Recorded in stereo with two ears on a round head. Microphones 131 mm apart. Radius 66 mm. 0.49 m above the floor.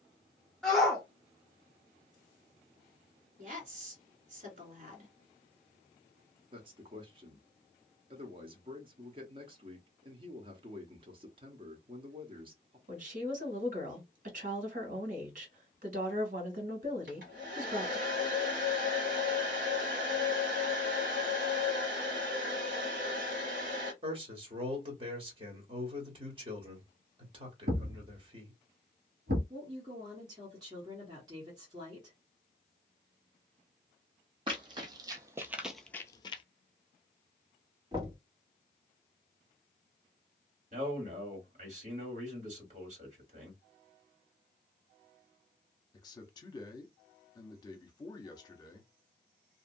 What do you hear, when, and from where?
0.6 s a shout: 5° left (ahead or behind), 1.0 m
3.4 s a woman speaking: 55° right (ahead or behind), 2 m
6.5 s a man speaking: 35° right (ahead or behind), 1.0 m
12.9 s a woman speaking: 60° right (ahead or behind), 1.6 m
17.1 s a hair dryer: 65° right (ahead or behind), 1.4 m
24.0 s a man speaking: 35° right (ahead or behind), 1.3 m
27.7 s a thud: 75° right (ahead or behind), 1.6 m
29.5 s a woman speaking: 30° right (ahead or behind), 1.4 m
34.5 s running footsteps: 35° right (ahead or behind), 1.1 m; by 36.4 s 40° left (ahead or behind), 0.5 m
37.9 s knocking: 30° right (ahead or behind), 1.9 m
40.7 s a man speaking: 55° right (ahead or behind), 1.8 m
45.9 s a man speaking: 30° left (ahead or behind), 0.8 m